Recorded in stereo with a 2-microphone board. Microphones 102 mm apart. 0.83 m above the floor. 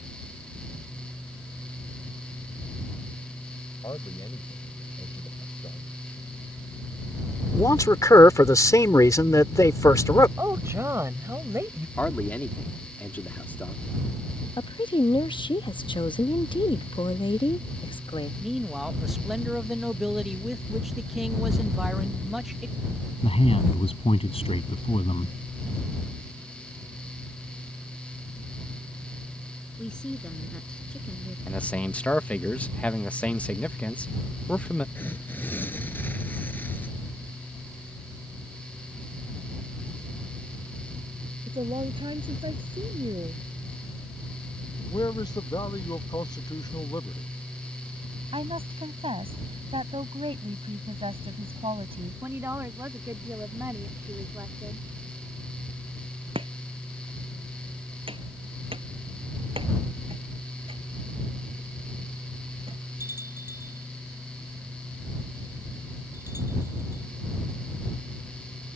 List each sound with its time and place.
3.8 s a man speaking: 45° left (ahead or behind)
7.5 s a man speaking: 35° left (ahead or behind)
10.4 s a woman speaking: 25° right (ahead or behind)
12.0 s a man speaking: 15° left (ahead or behind)
14.6 s a woman speaking: 55° left (ahead or behind)
18.4 s a man speaking: 5° right (ahead or behind)
23.2 s a man speaking: 75° left (ahead or behind)
29.8 s a woman speaking: 10° left (ahead or behind)
31.5 s a man speaking: 15° left (ahead or behind)
35.0 s tearing paper: 20° left (ahead or behind)
41.5 s a woman speaking: 55° right (ahead or behind)
44.9 s a man speaking: 40° left (ahead or behind)
48.3 s a woman speaking: 70° right (ahead or behind)
52.2 s a woman speaking: 25° right (ahead or behind)
56.4 s chopping: 65° right (ahead or behind)
63.0 s a bell: 25° right (ahead or behind)